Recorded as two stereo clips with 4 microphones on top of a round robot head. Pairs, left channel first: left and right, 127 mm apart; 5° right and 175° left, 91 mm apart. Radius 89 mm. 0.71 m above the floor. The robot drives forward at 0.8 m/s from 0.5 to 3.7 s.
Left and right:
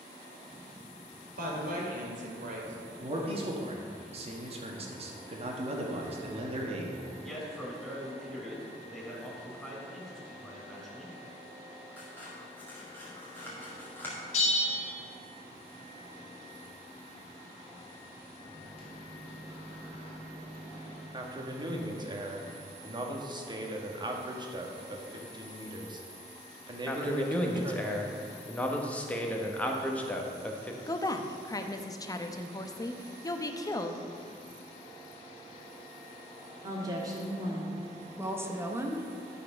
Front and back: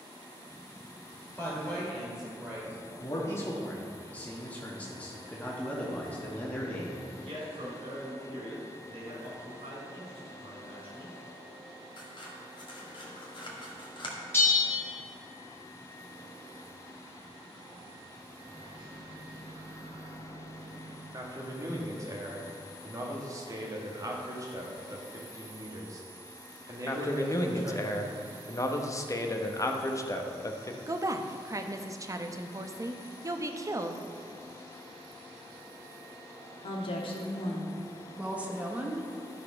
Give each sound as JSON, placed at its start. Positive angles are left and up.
{"t": 1.4, "sound": "a woman speaking", "azimuth_deg": -80, "distance_m": 2.0}
{"t": 3.0, "sound": "a man speaking", "azimuth_deg": -50, "distance_m": 1.4}
{"t": 7.2, "sound": "a man speaking", "azimuth_deg": 180, "distance_m": 4.0}
{"t": 12.0, "sound": "scissors", "azimuth_deg": 15, "distance_m": 2.0}
{"t": 14.3, "sound": "a bell", "azimuth_deg": 60, "distance_m": 2.0}
{"t": 18.4, "sound": "a microwave", "azimuth_deg": -135, "distance_m": 2.5}
{"t": 21.1, "sound": "a man speaking", "azimuth_deg": -135, "distance_m": 1.4}
{"t": 26.9, "sound": "a man speaking", "azimuth_deg": 15, "distance_m": 0.9}
{"t": 30.9, "sound": "a woman speaking", "azimuth_deg": 140, "distance_m": 0.8}
{"t": 36.6, "sound": "a woman speaking", "azimuth_deg": -30, "distance_m": 1.3}
{"t": 38.2, "sound": "a woman speaking", "azimuth_deg": -130, "distance_m": 1.0}